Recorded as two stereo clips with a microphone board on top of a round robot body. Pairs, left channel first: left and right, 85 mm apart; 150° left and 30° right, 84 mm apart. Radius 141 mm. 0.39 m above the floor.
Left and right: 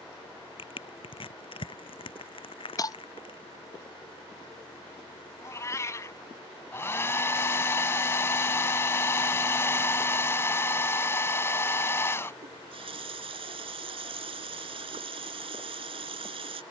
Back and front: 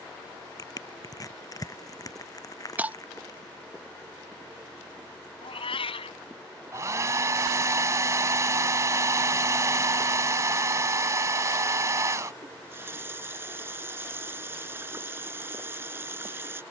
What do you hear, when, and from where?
0.6 s crushing: 100° left
2.8 s breaking glass: 40° left
5.4 s a cat meowing: 150° left
6.7 s a hair dryer: 25° left
12.4 s a running tap: 95° right